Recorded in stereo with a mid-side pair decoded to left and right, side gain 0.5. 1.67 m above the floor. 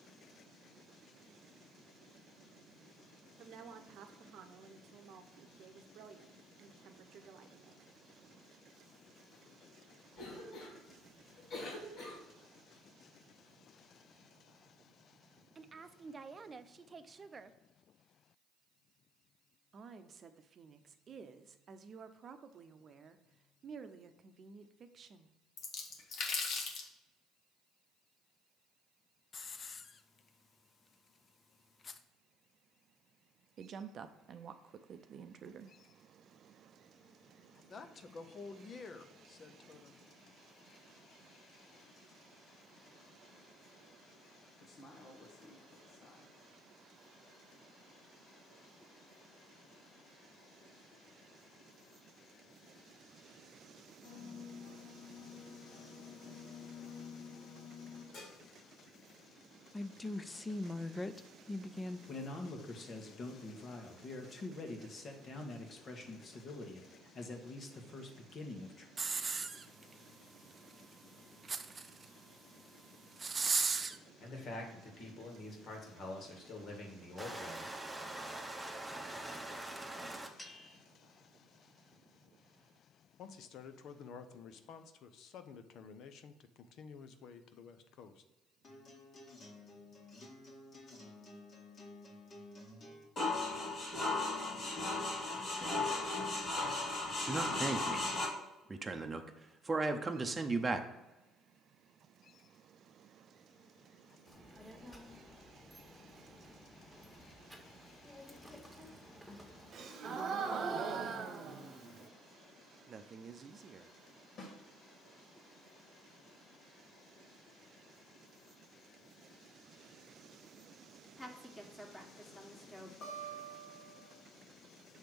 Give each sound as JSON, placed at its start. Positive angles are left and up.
{"t": 3.4, "sound": "a woman speaking", "azimuth_deg": -65, "distance_m": 0.8}
{"t": 10.2, "sound": "a cough", "azimuth_deg": 65, "distance_m": 2.5}
{"t": 15.6, "sound": "a woman speaking", "azimuth_deg": -30, "distance_m": 0.6}
{"t": 19.7, "sound": "a woman speaking", "azimuth_deg": -45, "distance_m": 0.7}
{"t": 25.6, "sound": "a splash", "azimuth_deg": 60, "distance_m": 1.1}
{"t": 29.3, "sound": "a hiss", "azimuth_deg": 35, "distance_m": 0.5}
{"t": 33.6, "sound": "a woman speaking", "azimuth_deg": -50, "distance_m": 0.5}
{"t": 37.7, "sound": "a woman speaking", "azimuth_deg": 40, "distance_m": 0.7}
{"t": 44.6, "sound": "a man speaking", "azimuth_deg": 60, "distance_m": 1.3}
{"t": 54.0, "sound": "a piano", "azimuth_deg": 70, "distance_m": 3.0}
{"t": 58.1, "sound": "dishes clattering", "azimuth_deg": 65, "distance_m": 2.5}
{"t": 59.7, "sound": "a woman speaking", "azimuth_deg": 20, "distance_m": 0.5}
{"t": 62.1, "sound": "a man speaking", "azimuth_deg": 45, "distance_m": 1.4}
{"t": 69.0, "sound": "a hiss", "azimuth_deg": -30, "distance_m": 0.5}
{"t": 74.2, "sound": "a man speaking", "azimuth_deg": 55, "distance_m": 2.0}
{"t": 77.2, "sound": "crushing", "azimuth_deg": -10, "distance_m": 0.9}
{"t": 80.4, "sound": "a bell", "azimuth_deg": 10, "distance_m": 0.8}
{"t": 83.2, "sound": "a man speaking", "azimuth_deg": 65, "distance_m": 0.7}
{"t": 88.6, "sound": "a guitar", "azimuth_deg": 50, "distance_m": 1.7}
{"t": 93.2, "sound": "dishes clattering", "azimuth_deg": 50, "distance_m": 2.0}
{"t": 97.3, "sound": "a man speaking", "azimuth_deg": -20, "distance_m": 0.7}
{"t": 104.3, "sound": "a child speaking", "azimuth_deg": 0, "distance_m": 1.6}
{"t": 109.7, "sound": "a gasp", "azimuth_deg": -55, "distance_m": 1.0}
{"t": 112.9, "sound": "a man speaking", "azimuth_deg": -40, "distance_m": 0.6}
{"t": 114.4, "sound": "a snare drum", "azimuth_deg": 60, "distance_m": 2.5}
{"t": 121.2, "sound": "a woman speaking", "azimuth_deg": 15, "distance_m": 1.6}
{"t": 123.0, "sound": "a guitar", "azimuth_deg": 65, "distance_m": 3.0}